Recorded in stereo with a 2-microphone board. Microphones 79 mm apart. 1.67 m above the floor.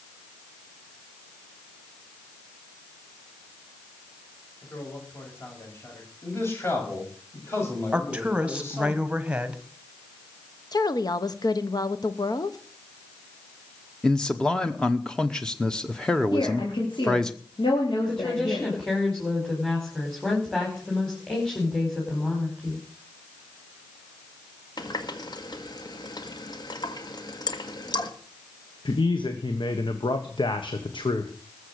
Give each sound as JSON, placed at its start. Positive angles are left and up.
{"t": 4.6, "sound": "a man speaking", "side_deg": 30, "distance_m": 7.5}
{"t": 6.2, "sound": "a man speaking", "side_deg": 30, "distance_m": 8.5}
{"t": 7.9, "sound": "a woman speaking", "side_deg": -15, "distance_m": 1.7}
{"t": 10.7, "sound": "a woman speaking", "side_deg": 55, "distance_m": 1.2}
{"t": 14.0, "sound": "a man speaking", "side_deg": 10, "distance_m": 1.0}
{"t": 16.3, "sound": "a woman speaking", "side_deg": 75, "distance_m": 4.5}
{"t": 18.1, "sound": "a woman speaking", "side_deg": 5, "distance_m": 4.5}
{"t": 24.8, "sound": "a running tap", "side_deg": 60, "distance_m": 1.6}
{"t": 28.9, "sound": "a man speaking", "side_deg": 80, "distance_m": 1.5}